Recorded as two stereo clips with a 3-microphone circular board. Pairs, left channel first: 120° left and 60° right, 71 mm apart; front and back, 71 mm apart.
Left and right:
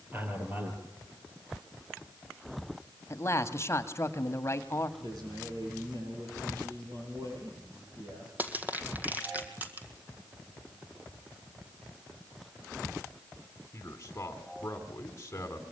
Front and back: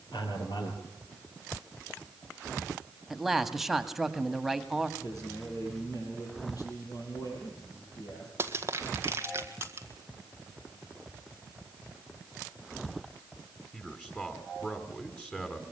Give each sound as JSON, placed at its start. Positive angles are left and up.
{"t": 0.1, "sound": "a man speaking", "azimuth_deg": 5, "distance_m": 5.0}
{"t": 3.1, "sound": "a man speaking", "azimuth_deg": 95, "distance_m": 1.4}
{"t": 5.0, "sound": "a man speaking", "azimuth_deg": -35, "distance_m": 9.0}
{"t": 8.4, "sound": "crushing", "azimuth_deg": -130, "distance_m": 1.8}
{"t": 13.7, "sound": "a man speaking", "azimuth_deg": 65, "distance_m": 2.5}